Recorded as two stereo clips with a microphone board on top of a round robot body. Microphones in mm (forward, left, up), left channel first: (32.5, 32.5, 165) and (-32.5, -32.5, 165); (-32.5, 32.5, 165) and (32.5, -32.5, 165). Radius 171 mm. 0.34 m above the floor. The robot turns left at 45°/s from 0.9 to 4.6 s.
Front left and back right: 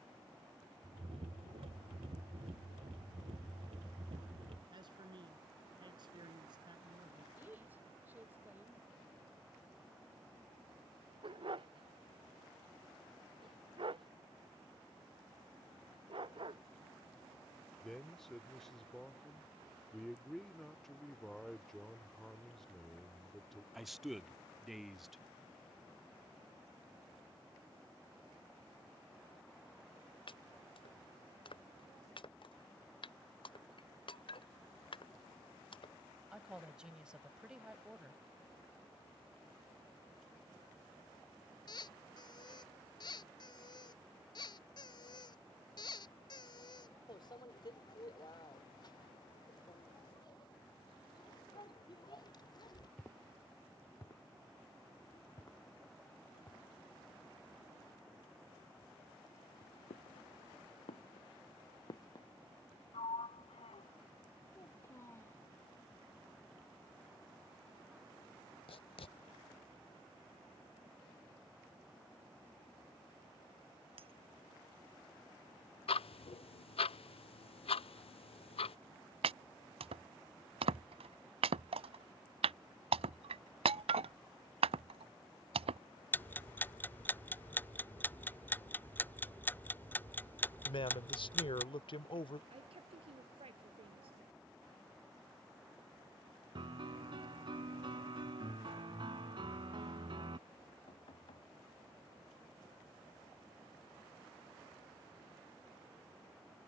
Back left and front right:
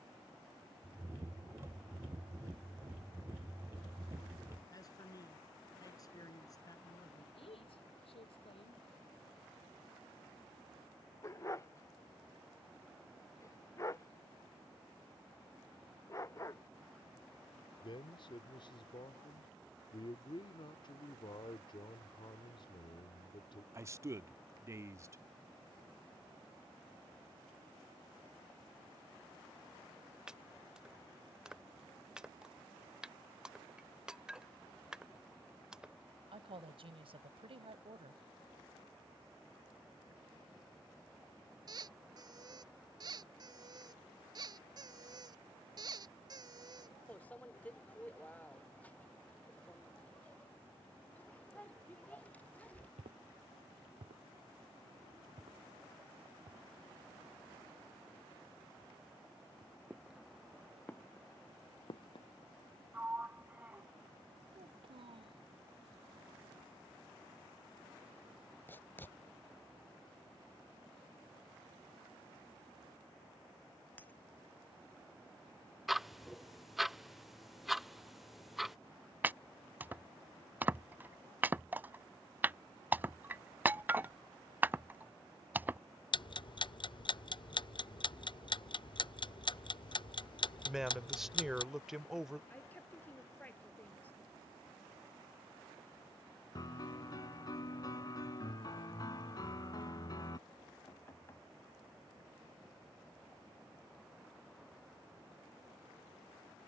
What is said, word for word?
As for me, I experienced that more than once. Please, she exclaimed. Then, said Missus Barton, we agree not to revive John Harmon's name, but to... I stood, dazed. I call that genius of a pretty high order. Oh, someone didn't do it. Wow. The man in the sneer looked him over. I kept thinking of Frank while doing this work.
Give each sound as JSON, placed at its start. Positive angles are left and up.
{"t": 4.7, "sound": "a man speaking", "azimuth_deg": -175}
{"t": 7.4, "sound": "a woman speaking", "azimuth_deg": 155}
{"t": 11.2, "sound": "a dog barking", "azimuth_deg": -165}
{"t": 17.8, "sound": "a man speaking", "azimuth_deg": 130}
{"t": 23.7, "sound": "a man speaking", "azimuth_deg": -50}
{"t": 30.3, "sound": "chopping", "azimuth_deg": 35}
{"t": 36.3, "sound": "a woman speaking", "azimuth_deg": -55}
{"t": 41.7, "sound": "a squeak", "azimuth_deg": 0}
{"t": 47.1, "sound": "a microwave", "azimuth_deg": 65}
{"t": 53.0, "sound": "footsteps", "azimuth_deg": -40}
{"t": 59.9, "sound": "footsteps", "azimuth_deg": 35}
{"t": 62.9, "sound": "a sliding door", "azimuth_deg": 30}
{"t": 64.5, "sound": "a child speaking", "azimuth_deg": -20}
{"t": 68.7, "sound": "writing", "azimuth_deg": 65}
{"t": 74.0, "sound": "breaking glass", "azimuth_deg": -155}
{"t": 75.9, "sound": "ticking", "azimuth_deg": 45}
{"t": 79.2, "sound": "chopping", "azimuth_deg": -115}
{"t": 86.1, "sound": "ticking", "azimuth_deg": 115}
{"t": 90.7, "sound": "a man speaking", "azimuth_deg": 40}
{"t": 92.5, "sound": "a woman speaking", "azimuth_deg": -150}
{"t": 96.5, "sound": "a piano", "azimuth_deg": -175}
{"t": 100.9, "sound": "knocking", "azimuth_deg": 75}